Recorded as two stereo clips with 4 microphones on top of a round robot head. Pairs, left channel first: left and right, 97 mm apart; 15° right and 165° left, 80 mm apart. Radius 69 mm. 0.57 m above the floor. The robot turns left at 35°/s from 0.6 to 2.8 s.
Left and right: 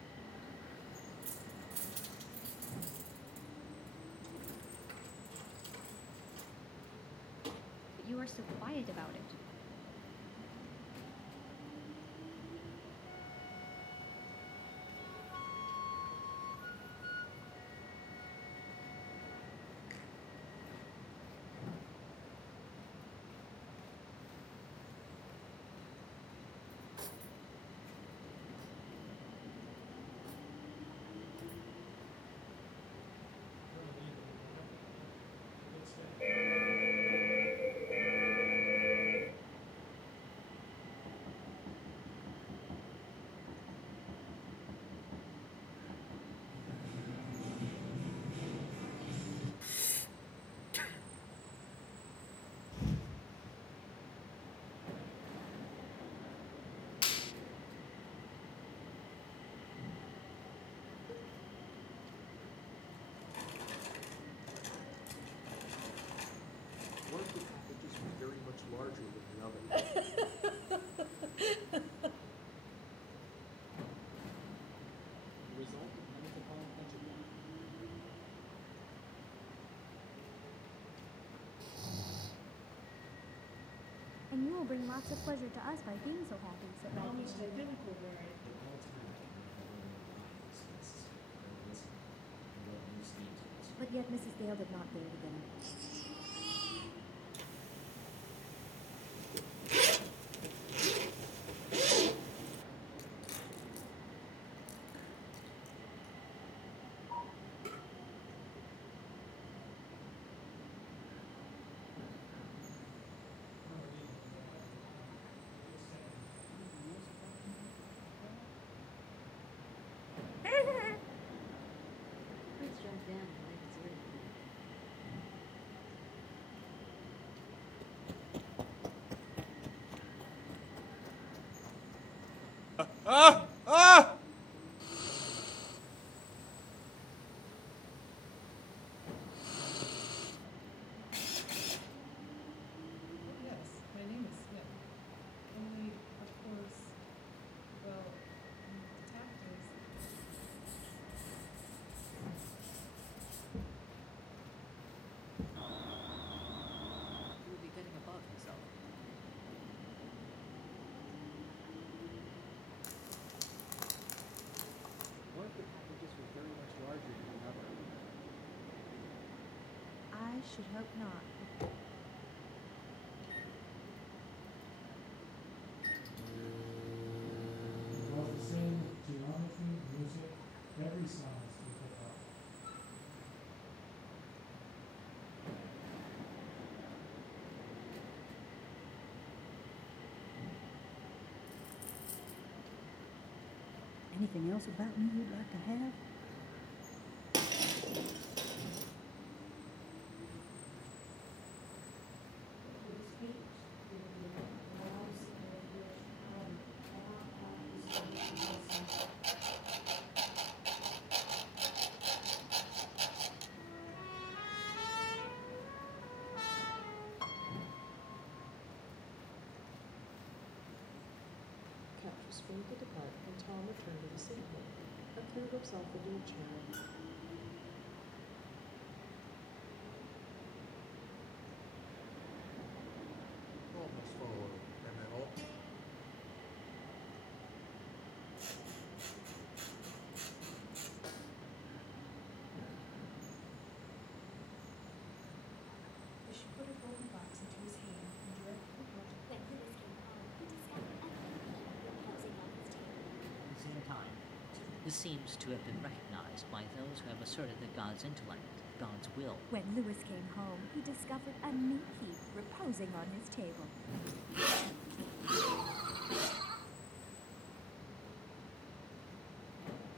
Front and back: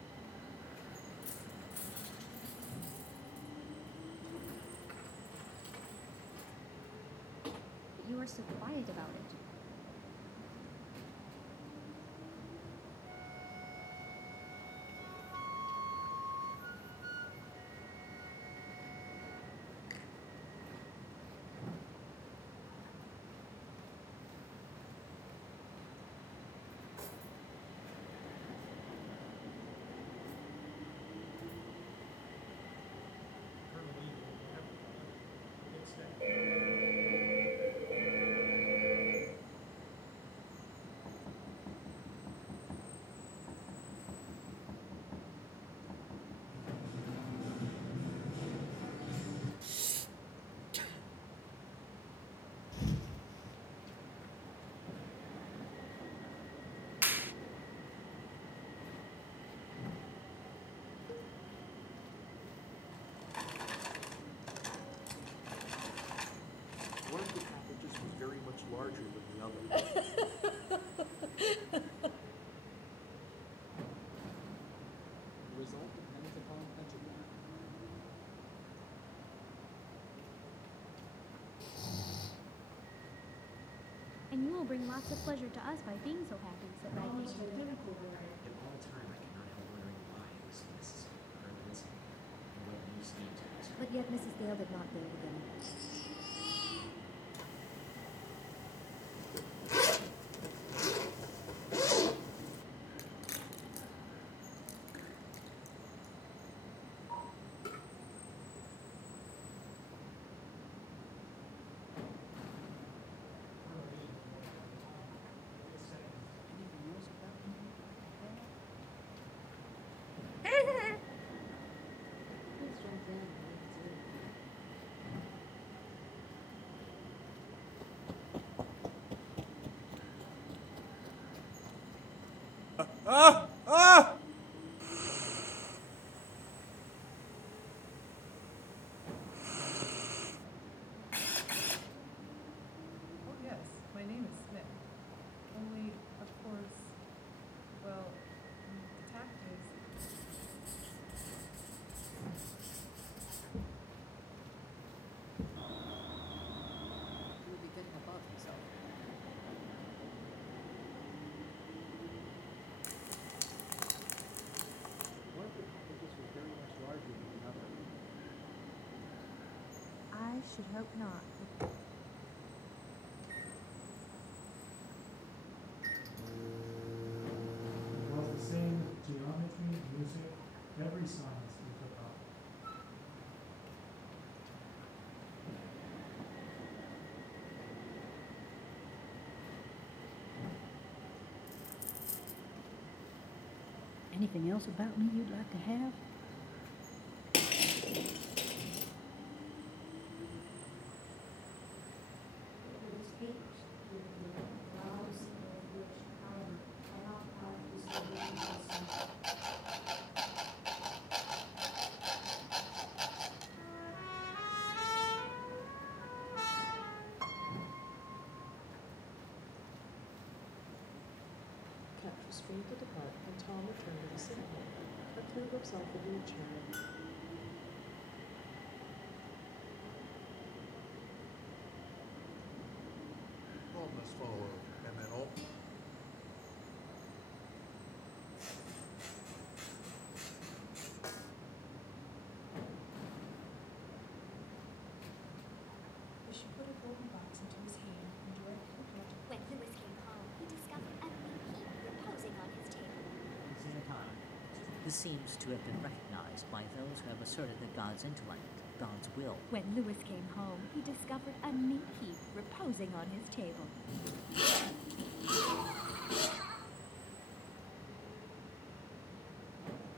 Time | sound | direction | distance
1.2 | keys jangling | 65° right | 5.5 m
8.0 | a woman speaking | 160° left | 0.8 m
13.1 | a flute | 130° left | 2 m
19.9 | a finger snap | 25° left | 8.5 m
26.7 | cutlery clinking | 135° right | 1.6 m
33.7 | a man speaking | 55° left | 8 m
36.2 | an alarm | 165° left | 2.5 m
41.0 | knocking | 90° right | 3.5 m
46.5 | singing | 70° right | 7.5 m
49.6 | breathing | 160° left | 0.6 m
52.7 | a thud | 30° left | 2.5 m
57.0 | a clap | 105° left | 0.7 m
61.1 | a cowbell | 5° left | 1.2 m
62.9 | a drawer | 70° left | 3 m
67.0 | a man speaking | 40° left | 1.9 m
69.7 | a giggle | 50° right | 0.5 m
75.5 | a man speaking | 55° right | 1.3 m
81.6 | snoring | 45° right | 0.9 m
84.3 | a woman speaking | 120° right | 0.6 m
86.9 | a woman speaking | 60° right | 8 m
88.4 | a man speaking | 65° left | 7 m
93.8 | a woman speaking | 45° right | 0.8 m
95.6 | a baby crying | 50° right | 2.5 m
97.3 | a zipper | 75° right | 0.7 m
103.0 | a crack | 35° left | 4.5 m
107.7 | tapping | 60° right | 8 m
113.6 | a man speaking | 110° left | 5.5 m
116.5 | a man speaking | 70° left | 1.1 m
120.4 | laughter | 80° left | 0.7 m
122.6 | a woman speaking | 170° right | 2.0 m
127.8 | running footsteps | 100° right | 1.4 m
132.8 | a scream | 165° right | 0.7 m
134.8 | snoring | 115° left | 0.6 m
141.1 | a drill | 55° left | 2.5 m
143.3 | a woman speaking | 100° left | 3 m
149.9 | writing | 80° left | 9.5 m
153.5 | a thud | 145° right | 4 m
155.6 | an alarm | 150° right | 1.7 m
157.4 | a man speaking | 5° right | 1.4 m
162.8 | frying | 40° left | 1.8 m
165.3 | a man speaking | 125° right | 1.0 m
170.1 | a woman speaking | 5° left | 0.6 m
171.6 | knocking | 105° left | 1.1 m
173.2 | a microwave | 120° left | 2.5 m
177.9 | a man speaking | 45° left | 9.5 m
182.6 | a flute | 50° left | 8 m
191.5 | a dropped coin | 35° left | 1.9 m
194.1 | a man speaking | 45° left | 0.6 m
197.3 | breaking glass | 30° right | 1.0 m
202.6 | a woman speaking | 55° left | 7 m
207.9 | an alarm clock | 105° right | 1.5 m
213.6 | a trumpet | 40° left | 8 m
217.2 | a piano | 125° left | 1.4 m
222.0 | a woman speaking | 50° right | 1.4 m
226.7 | a bell | 80° left | 5 m
233.7 | a man speaking | 30° left | 2.5 m
235.4 | a guitar | 35° right | 6 m
238.4 | scissors | 110° right | 3.5 m
241.0 | a snare drum | 40° left | 1.8 m
246.3 | a woman speaking | 5° right | 3 m
249.3 | a woman speaking | 80° left | 2.5 m
253.4 | a man speaking | 140° right | 5.5 m
254.8 | a man speaking | 15° right | 0.9 m
259.5 | a woman speaking | 60° right | 0.7 m
263.9 | a zipper | 10° right | 4 m
265.3 | laughter | 120° right | 3 m